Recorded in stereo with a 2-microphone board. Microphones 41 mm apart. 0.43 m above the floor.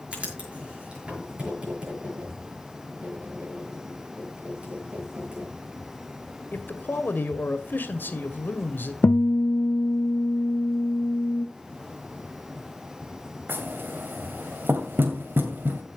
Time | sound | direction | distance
0.1 | writing | 25° right (ahead or behind) | 6.5 m
6.5 | a man speaking | 55° left (ahead or behind) | 1.6 m
9.0 | a guitar | 60° left (ahead or behind) | 0.6 m
13.5 | knocking | 60° right (ahead or behind) | 2 m